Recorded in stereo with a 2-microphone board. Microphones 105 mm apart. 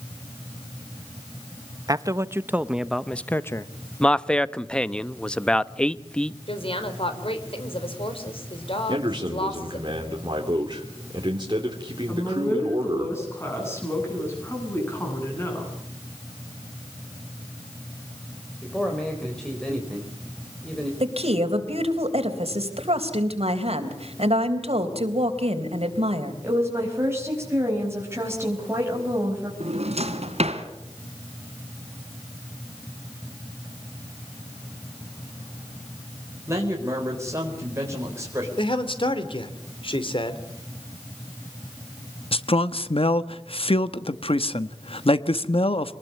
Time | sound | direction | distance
1.9 | a man speaking | 35° right (ahead or behind) | 1.0 m
4.0 | a man speaking | 10° left (ahead or behind) | 0.7 m
6.5 | a woman speaking | 60° left (ahead or behind) | 3.5 m
8.9 | a man speaking | 45° right (ahead or behind) | 3 m
12.1 | a woman speaking | 25° left (ahead or behind) | 9.5 m
18.6 | a man speaking | 5° left (ahead or behind) | 3.5 m
21.0 | a woman speaking | 70° right (ahead or behind) | 3.5 m
26.4 | a woman speaking | 25° right (ahead or behind) | 4.5 m
29.6 | a drawer | 80° right | 2.5 m
36.5 | a man speaking | 30° right (ahead or behind) | 4 m
38.6 | a man speaking | 55° left (ahead or behind) | 2.5 m
42.3 | a man speaking | 60° left (ahead or behind) | 1.1 m